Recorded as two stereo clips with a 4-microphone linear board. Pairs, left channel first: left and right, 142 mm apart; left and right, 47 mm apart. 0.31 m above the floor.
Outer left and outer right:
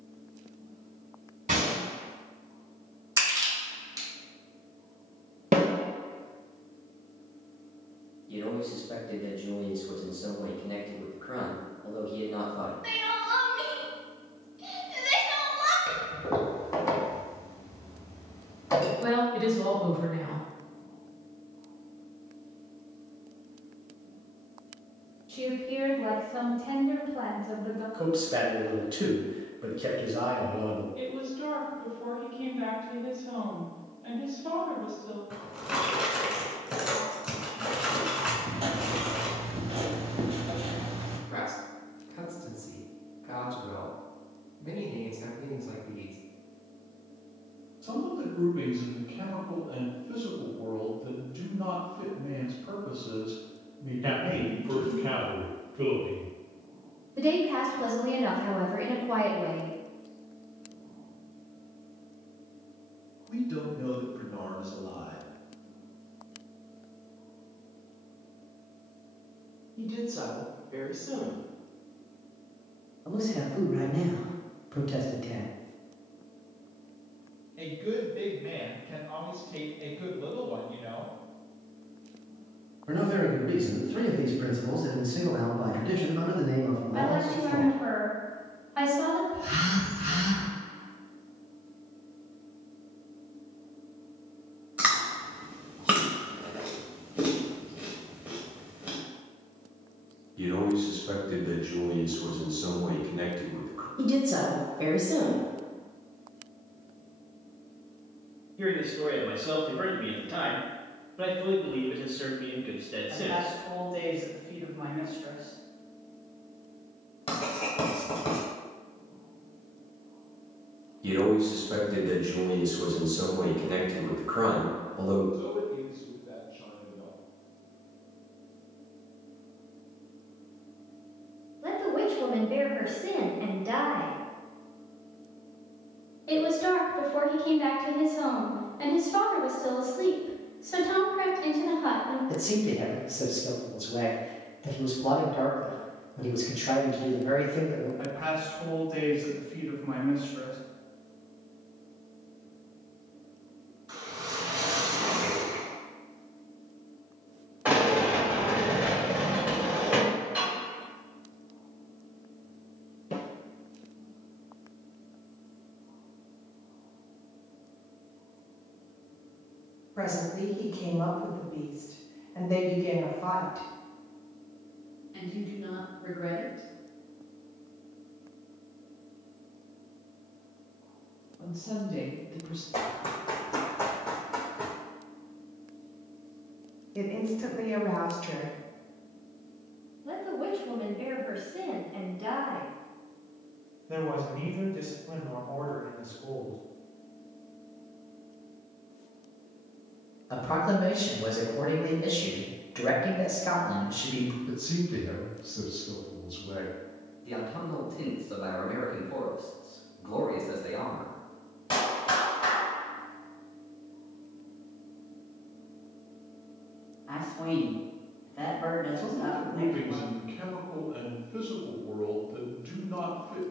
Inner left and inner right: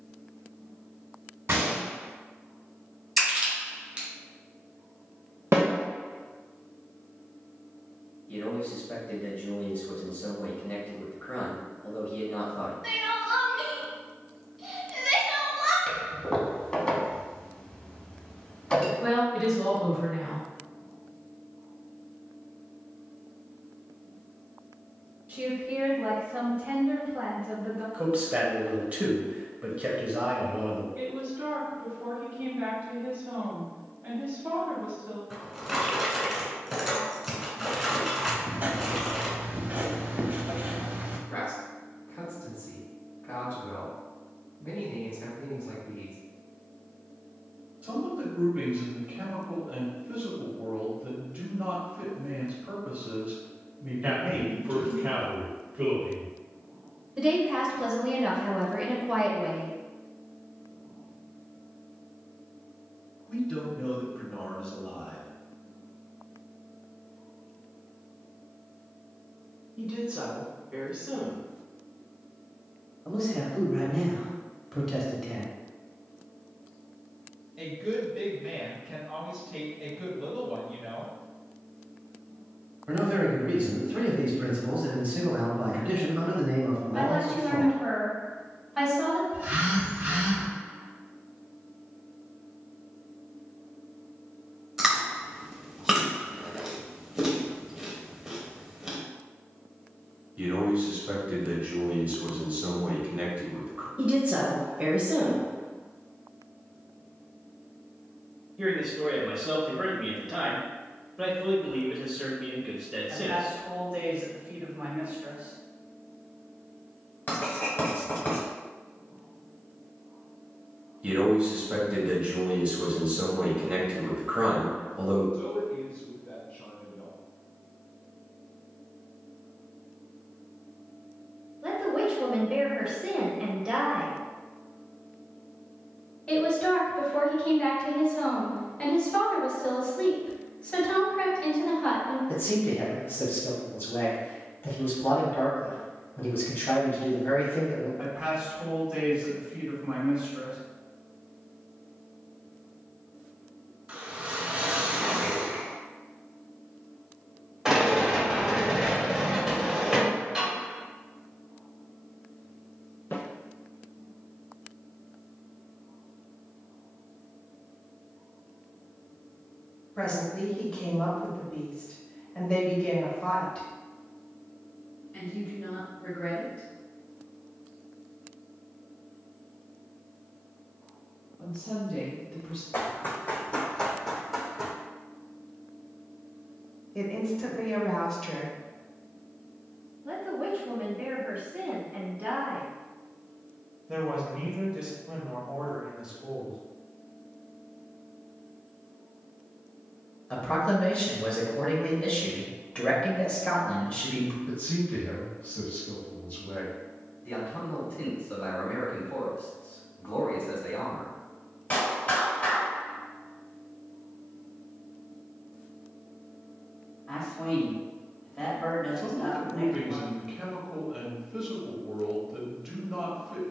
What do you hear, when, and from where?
1.5 s a gunshot: 70° right (ahead or behind), 2.0 m
3.2 s crushing: 25° right (ahead or behind), 1.3 m
5.5 s a snare drum: 75° right (ahead or behind), 1.2 m
8.3 s a man speaking: 35° left (ahead or behind), 1.3 m
12.8 s crying: 5° right (ahead or behind), 1.7 m
15.9 s a toilet flushing: 20° left (ahead or behind), 0.9 m
19.0 s a woman speaking: 5° right (ahead or behind), 1.8 m
25.3 s a woman speaking: 40° right (ahead or behind), 1.2 m
27.9 s a man speaking: 35° right (ahead or behind), 1.0 m
30.9 s a woman speaking: 55° right (ahead or behind), 1.5 m
35.3 s a drawer: 5° right (ahead or behind), 1.1 m
38.3 s writing: 45° right (ahead or behind), 0.5 m
41.3 s a man speaking: 55° left (ahead or behind), 1.8 m
47.8 s a man speaking: 35° right (ahead or behind), 1.1 m
54.0 s a man speaking: 35° right (ahead or behind), 1.9 m
57.2 s a woman speaking: 20° right (ahead or behind), 0.8 m
63.3 s a man speaking: 25° left (ahead or behind), 1.5 m
69.8 s a woman speaking: 25° right (ahead or behind), 1.4 m
73.0 s a man speaking: centre (ahead or behind), 1.2 m
77.6 s a woman speaking: 15° right (ahead or behind), 1.6 m
82.9 s a man speaking: 40° right (ahead or behind), 1.4 m
86.9 s a woman speaking: 10° right (ahead or behind), 1.7 m
89.3 s a phone buzzing: 45° right (ahead or behind), 2.0 m
94.8 s chewing: 10° right (ahead or behind), 0.9 m
100.4 s a man speaking: 35° right (ahead or behind), 1.2 m
104.0 s a woman speaking: 30° right (ahead or behind), 1.0 m
108.6 s a man speaking: 10° right (ahead or behind), 1.0 m
113.1 s a man speaking: 45° right (ahead or behind), 2.0 m
117.3 s writing: 45° left (ahead or behind), 1.4 m
121.0 s a man speaking: 30° right (ahead or behind), 1.3 m
125.3 s a man speaking: 35° left (ahead or behind), 1.6 m
131.6 s a woman speaking: 20° right (ahead or behind), 0.9 m
136.3 s a woman speaking: 25° left (ahead or behind), 2.0 m
142.3 s a man speaking: 55° left (ahead or behind), 1.6 m
148.0 s a man speaking: 30° right (ahead or behind), 2.0 m
153.9 s a whoosh: 30° right (ahead or behind), 0.7 m
157.7 s a rattle: 10° right (ahead or behind), 1.4 m
163.1 s a snare drum: 65° left (ahead or behind), 0.9 m
170.0 s a woman speaking: 25° left (ahead or behind), 1.1 m
175.1 s a woman speaking: 40° left (ahead or behind), 1.8 m
181.4 s a woman speaking: 30° left (ahead or behind), 1.5 m
182.7 s running footsteps: 55° left (ahead or behind), 1.1 m; by 184.8 s 15° right (ahead or behind), 1.1 m
186.9 s a woman speaking: 10° left (ahead or behind), 0.9 m
190.1 s a woman speaking: 45° right (ahead or behind), 1.7 m
193.9 s a man speaking: 20° right (ahead or behind), 1.2 m
200.3 s a man speaking: 25° left (ahead or behind), 1.2 m
204.5 s a man speaking: 45° left (ahead or behind), 1.9 m
207.2 s a man speaking: 45° left (ahead or behind), 1.6 m
211.7 s a clap: 35° left (ahead or behind), 1.8 m
217.1 s a man speaking: 10° left (ahead or behind), 1.2 m
219.0 s a man speaking: 10° right (ahead or behind), 1.1 m